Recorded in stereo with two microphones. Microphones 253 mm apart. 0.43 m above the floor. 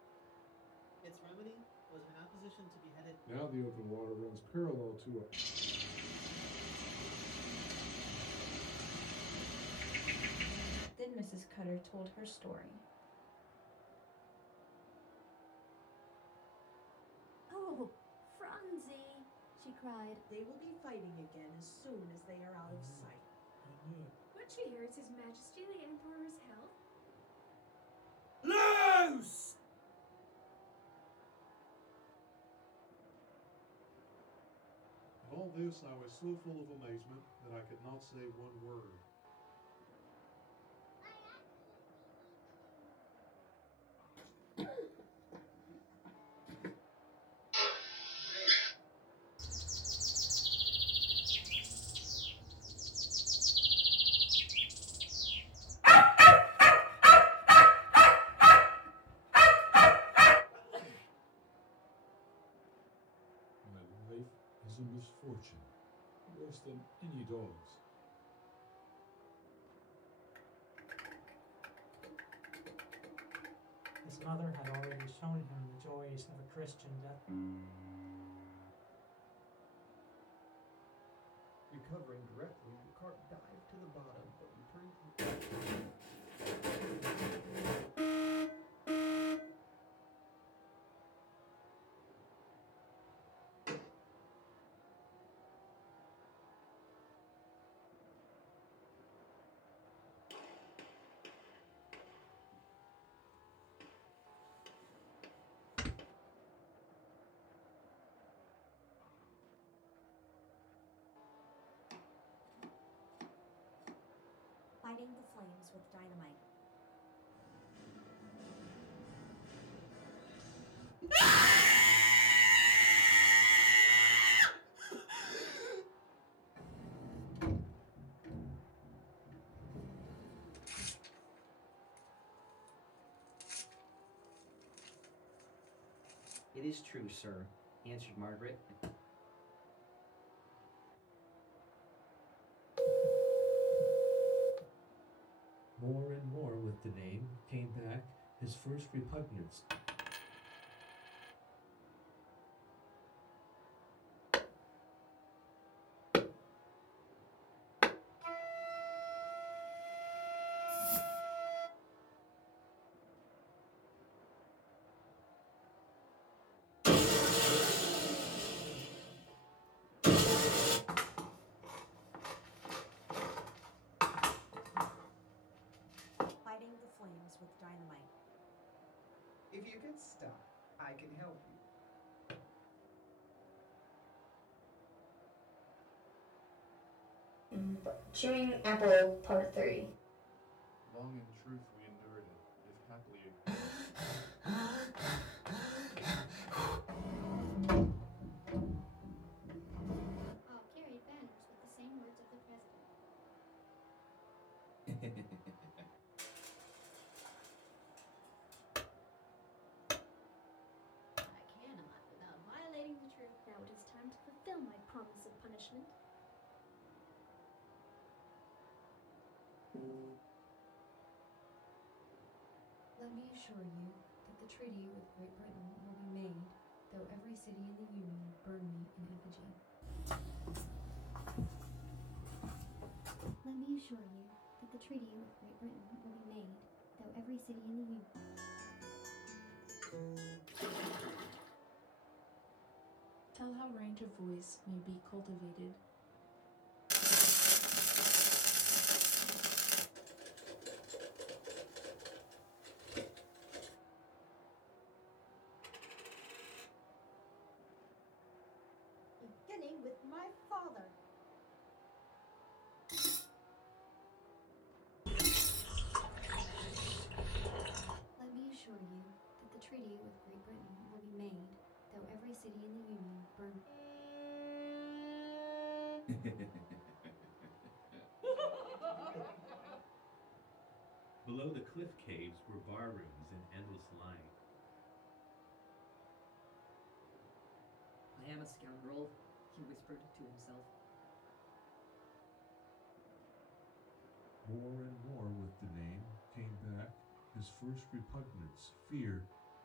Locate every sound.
1.0 s a man speaking: 20° left (ahead or behind), 1.0 m; by 3.2 s 45° left (ahead or behind), 2 m
3.3 s a man speaking: 25° left (ahead or behind), 0.8 m
5.3 s a bird: 55° left (ahead or behind), 0.8 m
11.0 s a woman speaking: 35° left (ahead or behind), 1.6 m
17.5 s a woman speaking: 10° right (ahead or behind), 0.8 m
20.3 s a woman speaking: 15° left (ahead or behind), 1.7 m
22.7 s a man speaking: 25° left (ahead or behind), 2 m
24.3 s a woman speaking: 40° left (ahead or behind), 1.6 m
28.4 s a shout: 25° right (ahead or behind), 1.4 m
35.2 s a man speaking: 30° left (ahead or behind), 1.9 m
41.0 s a child speaking: 15° left (ahead or behind), 1.0 m
44.2 s running footsteps: 5° left (ahead or behind), 0.5 m; by 46.8 s 35° left (ahead or behind), 1.9 m
47.5 s a drill: 25° left (ahead or behind), 2 m
49.4 s a bird: centre (ahead or behind), 1.5 m
55.8 s a dog barking: 80° left, 0.6 m
60.5 s a sneeze: 20° left (ahead or behind), 0.8 m
63.6 s a man speaking: 15° right (ahead or behind), 1.1 m
70.3 s typing on a keyboard: 5° right (ahead or behind), 1.4 m
74.0 s a man speaking: 15° right (ahead or behind), 1.6 m
77.3 s a piano: 35° left (ahead or behind), 1.0 m
81.7 s a man speaking: 45° left (ahead or behind), 2.5 m
85.2 s a rattle: 35° left (ahead or behind), 1.0 m
88.0 s an alarm: 5° left (ahead or behind), 1.1 m
93.7 s a gunshot: 30° right (ahead or behind), 0.9 m
100.3 s a gunshot: 35° left (ahead or behind), 1.0 m
105.8 s snoring: 5° left (ahead or behind), 2.0 m
111.9 s chopping: 30° right (ahead or behind), 0.6 m
114.8 s a woman speaking: 15° left (ahead or behind), 1.1 m
117.3 s singing: 55° left (ahead or behind), 0.8 m
121.0 s a scream: 20° right (ahead or behind), 0.9 m
126.6 s a sliding door: 70° left (ahead or behind), 0.9 m
130.5 s tearing paper: 40° left (ahead or behind), 0.5 m
136.5 s a man speaking: 5° left (ahead or behind), 1.3 m
138.8 s a thud: 10° left (ahead or behind), 1.1 m
142.8 s a phone ringing: 5° right (ahead or behind), 0.6 m
145.8 s a man speaking: 30° right (ahead or behind), 1.1 m
149.7 s a dropped coin: centre (ahead or behind), 0.5 m
154.3 s a clap: 5° left (ahead or behind), 0.6 m
158.2 s a flute: 30° right (ahead or behind), 0.7 m
160.7 s a whoosh: 5° right (ahead or behind), 0.7 m
166.8 s sawing: 30° left (ahead or behind), 1.7 m
170.9 s scissors: 5° left (ahead or behind), 0.8 m
176.4 s a woman speaking: centre (ahead or behind), 1.1 m
179.5 s a woman speaking: 40° left (ahead or behind), 2 m
182.3 s a drawer: 70° left (ahead or behind), 0.8 m
187.5 s chewing: 5° right (ahead or behind), 0.7 m
190.8 s a man speaking: 15° left (ahead or behind), 1.8 m
193.5 s breathing: centre (ahead or behind), 1.0 m
196.9 s a sliding door: 15° left (ahead or behind), 1.7 m
200.5 s a woman speaking: 35° right (ahead or behind), 1.1 m
204.9 s laughter: 25° left (ahead or behind), 1.8 m
206.2 s crushing: 45° left (ahead or behind), 2 m
208.8 s a clunk: 15° left (ahead or behind), 1.0 m
211.2 s a woman speaking: 35° right (ahead or behind), 1.6 m
213.5 s a woman speaking: 5° left (ahead or behind), 0.8 m
219.7 s a piano: 30° left (ahead or behind), 0.9 m
223.0 s a woman speaking: 45° left (ahead or behind), 2 m
229.8 s footsteps: 35° right (ahead or behind), 0.7 m; by 233.3 s 25° left (ahead or behind), 2.0 m
233.4 s a woman speaking: 5° left (ahead or behind), 1.8 m
238.1 s a guitar: centre (ahead or behind), 1.6 m
240.5 s a splash: 20° left (ahead or behind), 0.8 m
243.3 s a woman speaking: 20° left (ahead or behind), 1.2 m
246.9 s frying: 65° right (ahead or behind), 0.6 m
249.9 s cutlery clinking: 55° left (ahead or behind), 1.8 m
255.6 s a dropped coin: 5° left (ahead or behind), 1.7 m
259.2 s a woman speaking: 5° left (ahead or behind), 1.1 m
262.9 s dishes clattering: 15° right (ahead or behind), 0.5 m
265.1 s chewing: 15° left (ahead or behind), 1.5 m
268.2 s a woman speaking: centre (ahead or behind), 1.0 m
273.7 s a violin: 25° left (ahead or behind), 2 m
276.1 s laughter: 50° left (ahead or behind), 1.7 m
278.2 s laughter: centre (ahead or behind), 0.8 m
281.2 s a man speaking: 45° left (ahead or behind), 1.2 m
288.2 s a man speaking: 55° left (ahead or behind), 1.8 m
294.4 s a man speaking: 45° left (ahead or behind), 2.5 m